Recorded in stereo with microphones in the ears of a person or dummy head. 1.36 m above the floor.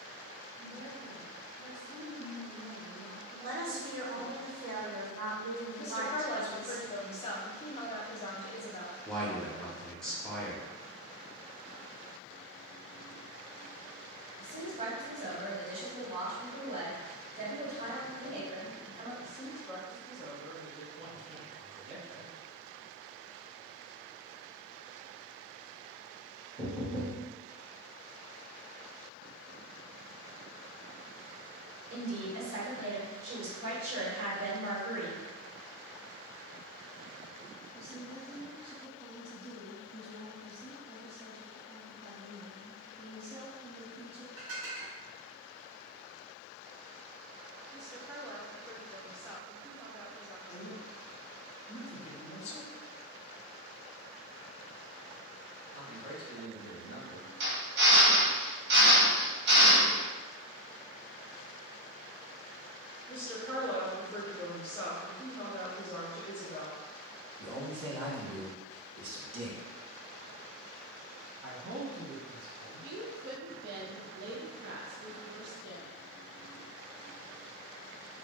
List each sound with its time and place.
0.6 s a woman speaking: 15° right (ahead or behind), 0.8 m
3.4 s a woman speaking: 50° right (ahead or behind), 0.8 m
5.8 s a woman speaking: 30° left (ahead or behind), 0.6 m
9.1 s a man speaking: centre (ahead or behind), 0.6 m
14.4 s a woman speaking: 45° right (ahead or behind), 1.4 m
19.2 s a woman speaking: centre (ahead or behind), 0.8 m
21.0 s a man speaking: 30° right (ahead or behind), 0.6 m
26.6 s knocking: 10° right (ahead or behind), 0.7 m
31.9 s a woman speaking: 75° right (ahead or behind), 1.3 m
37.7 s a woman speaking: 30° right (ahead or behind), 1.1 m
44.4 s dishes clattering: 65° right (ahead or behind), 1.2 m
47.7 s a woman speaking: 5° right (ahead or behind), 0.6 m
50.5 s a man speaking: 40° left (ahead or behind), 0.7 m
55.7 s a man speaking: 55° right (ahead or behind), 1.0 m
57.4 s a drill: 60° right (ahead or behind), 1.4 m
63.1 s a woman speaking: 5° left (ahead or behind), 0.7 m
67.4 s a man speaking: 75° right (ahead or behind), 0.9 m
71.4 s a man speaking: 75° right (ahead or behind), 1.5 m
72.8 s a woman speaking: 55° right (ahead or behind), 0.6 m